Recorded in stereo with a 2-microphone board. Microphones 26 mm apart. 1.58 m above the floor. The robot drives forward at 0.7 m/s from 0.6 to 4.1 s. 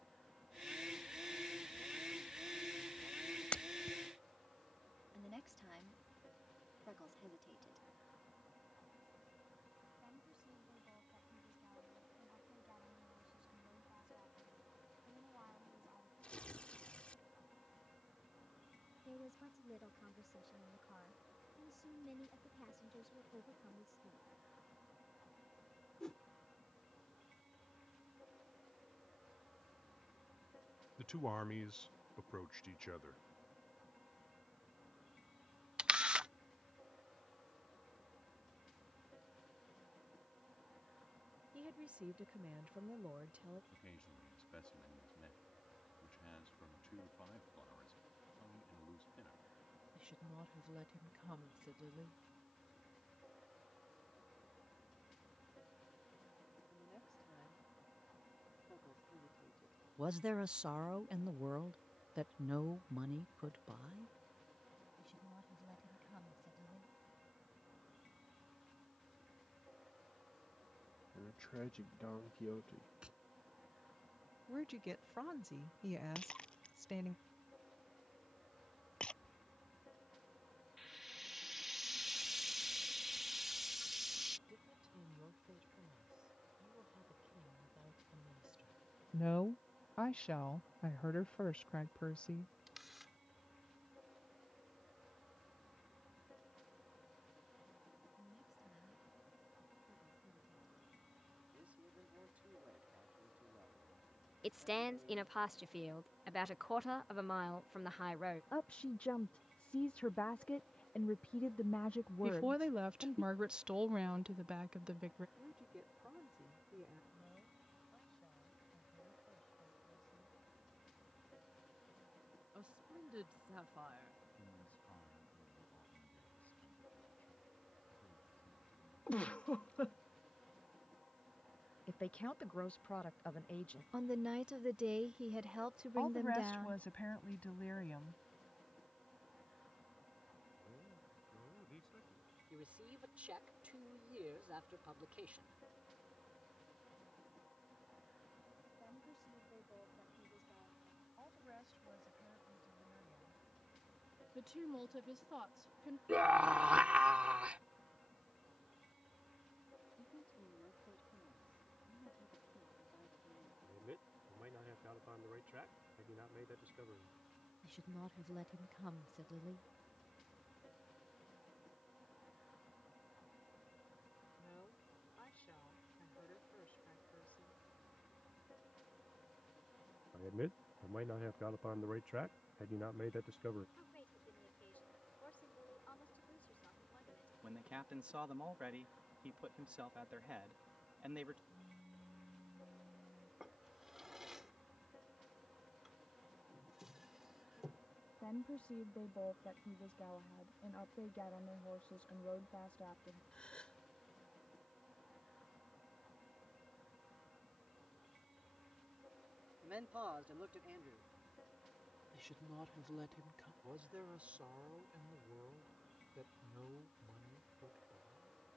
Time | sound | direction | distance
3.5 | breaking glass | 50° left (ahead or behind) | ?
5.1 | a woman speaking | centre (ahead or behind) | ?
10.0 | a woman speaking | 35° right (ahead or behind) | ?
16.2 | tearing paper | 55° left (ahead or behind) | ?
19.1 | a woman speaking | centre (ahead or behind) | ?
26.0 | a whoosh | 20° left (ahead or behind) | ?
31.0 | a man speaking | 30° left (ahead or behind) | ?
35.8 | a camera shutter | 45° right (ahead or behind) | ?
41.5 | a woman speaking | 55° right (ahead or behind) | ?
43.7 | a man speaking | 40° left (ahead or behind) | ?
50.0 | a woman speaking | 40° right (ahead or behind) | ?
56.7 | a woman speaking | 20° left (ahead or behind) | ?
60.0 | a woman speaking | 40° right (ahead or behind) | ?
65.0 | a woman speaking | 5° right (ahead or behind) | ?
71.1 | a man speaking | 40° left (ahead or behind) | ?
73.0 | tapping | 45° right (ahead or behind) | ?
74.5 | a woman speaking | 5° right (ahead or behind) | ?
76.2 | breaking glass | 45° left (ahead or behind) | ?
79.2 | whispering | 25° left (ahead or behind) | ?
80.8 | frying | 10° right (ahead or behind) | ?
84.5 | a woman speaking | 30° right (ahead or behind) | ?
89.1 | a woman speaking | 45° left (ahead or behind) | ?
92.7 | a camera shutter | 10° right (ahead or behind) | ?
98.2 | a woman speaking | 10° right (ahead or behind) | ?
101.5 | a man speaking | 75° right (ahead or behind) | ?
104.4 | a woman speaking | 10° right (ahead or behind) | ?
108.5 | a woman speaking | 65° left (ahead or behind) | ?
112.2 | a woman speaking | 40° right (ahead or behind) | ?
115.4 | a woman speaking | 30° right (ahead or behind) | ?
117.1 | a woman speaking | 20° left (ahead or behind) | ?
122.5 | a woman speaking | 55° right (ahead or behind) | ?
124.4 | a man speaking | 85° left | ?
129.1 | a giggle | 70° left (ahead or behind) | ?
131.9 | a woman speaking | 60° left (ahead or behind) | ?
133.9 | a woman speaking | 35° right (ahead or behind) | ?
136.0 | a woman speaking | 70° left (ahead or behind) | ?
140.6 | a man speaking | 15° left (ahead or behind) | ?
142.5 | a man speaking | 60° right (ahead or behind) | ?
148.8 | a woman speaking | 5° left (ahead or behind) | ?
151.2 | a woman speaking | 5° right (ahead or behind) | ?
154.3 | a woman speaking | 15° right (ahead or behind) | ?
156.1 | a scream | 55° right (ahead or behind) | ?
160.0 | a woman speaking | 85° left | ?
163.6 | a man speaking | 85° right | ?
167.6 | a woman speaking | 5° right (ahead or behind) | ?
174.4 | a woman speaking | 80° left | ?
180.1 | a man speaking | 35° right (ahead or behind) | ?
183.8 | a woman speaking | 85° left | ?
187.4 | a man speaking | 50° right (ahead or behind) | ?
191.5 | a pop | 55° left (ahead or behind) | ?
193.4 | a drawer | 20° right (ahead or behind) | ?
198.2 | a woman speaking | 80° left | ?
203.3 | a gasp | 40° left (ahead or behind) | ?
209.6 | a man speaking | 70° right (ahead or behind) | ?
212.1 | a woman speaking | 5° right (ahead or behind) | ?
213.6 | a woman speaking | 65° right (ahead or behind) | ?